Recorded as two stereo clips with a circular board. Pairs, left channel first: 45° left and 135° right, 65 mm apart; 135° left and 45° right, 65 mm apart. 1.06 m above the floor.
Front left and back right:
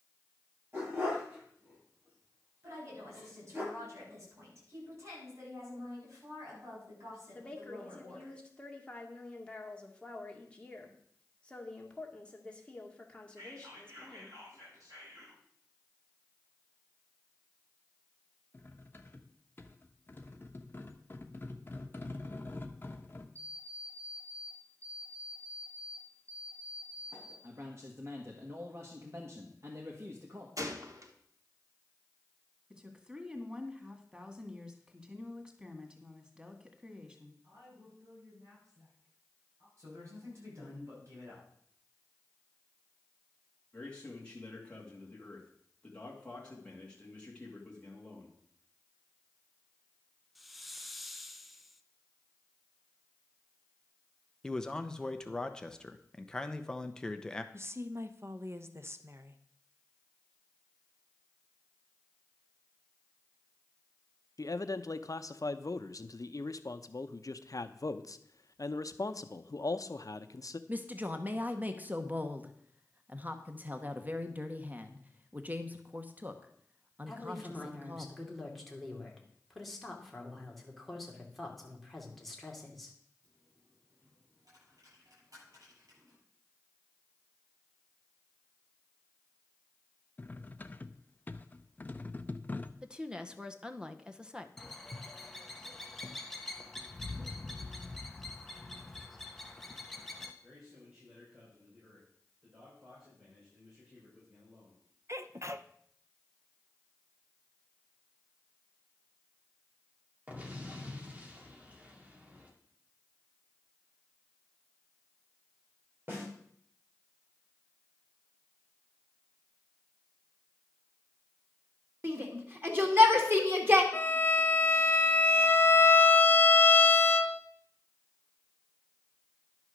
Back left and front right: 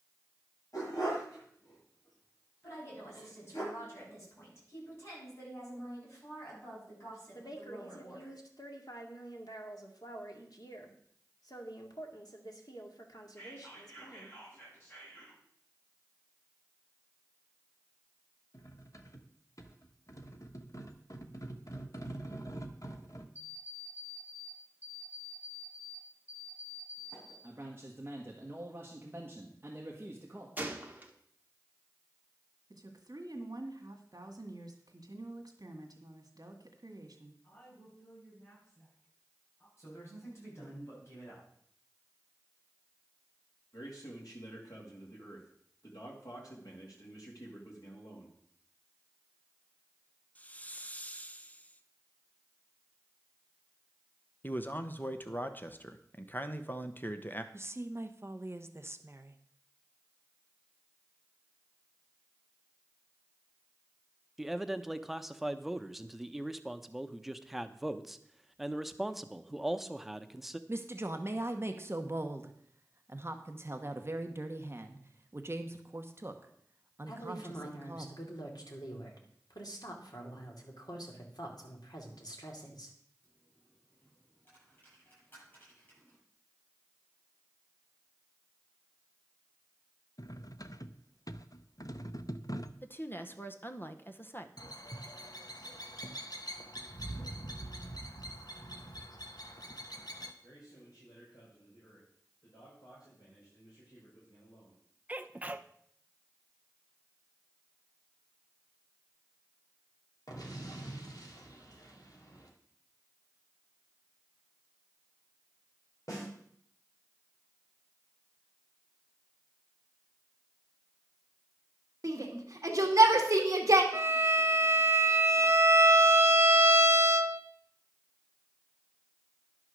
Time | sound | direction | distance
0.7 | a dog barking | 170° left | 8 m
2.6 | a woman speaking | 175° right | 8 m
7.3 | a woman speaking | 120° left | 2 m
13.4 | whispering | 170° right | 8 m
18.5 | cutlery clinking | 100° left | 1.1 m
23.4 | an alarm clock | straight behind | 4.5 m
27.4 | a man speaking | 95° right | 1.5 m
30.6 | a gunshot | 105° right | 1.3 m
32.7 | a woman speaking | 60° right | 1.9 m
37.4 | a woman speaking | 155° right | 7 m
39.8 | a man speaking | 175° right | 6.5 m
43.7 | a man speaking | 120° left | 2.5 m
50.4 | a hiss | 135° left | 0.6 m
54.4 | a man speaking | 115° left | 0.8 m
57.5 | a woman speaking | 90° right | 0.8 m
64.4 | a man speaking | 40° left | 0.7 m
70.7 | a woman speaking | 80° right | 1.0 m
77.1 | a woman speaking | 135° left | 2.5 m
83.2 | a dropped coin | 165° right | 9 m
90.2 | cutlery clinking | 110° left | 0.6 m
92.8 | a woman speaking | 155° left | 0.8 m
94.6 | a bird | 130° left | 1.0 m
100.4 | a man speaking | 165° left | 5.5 m
105.1 | a sneeze | 105° right | 0.7 m
110.3 | an explosion | 160° left | 2.0 m
116.1 | a snare drum | 170° left | 4.5 m
122.0 | a shout | 80° right | 2.0 m
123.9 | a violin | 5° right | 0.7 m